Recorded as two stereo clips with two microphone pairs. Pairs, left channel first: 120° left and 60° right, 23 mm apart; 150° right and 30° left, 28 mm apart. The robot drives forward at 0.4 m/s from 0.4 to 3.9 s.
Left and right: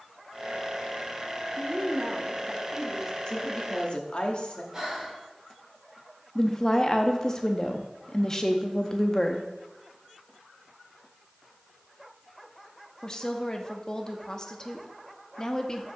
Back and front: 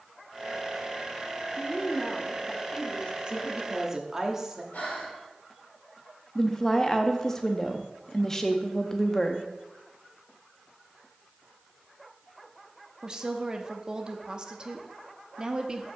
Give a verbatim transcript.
Mm, yeah, exactly. Simply because if I snap, then fly out of this window in the shape of a bluebird, For silver and for gold you prostitute? Now it be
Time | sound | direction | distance
1.6 | a woman speaking | 80° right | 0.9 m
3.3 | a woman speaking | 75° left | 1.1 m
4.7 | breathing | 130° right | 2.5 m
6.3 | a woman speaking | 150° left | 0.5 m
13.0 | a woman speaking | 75° left | 0.8 m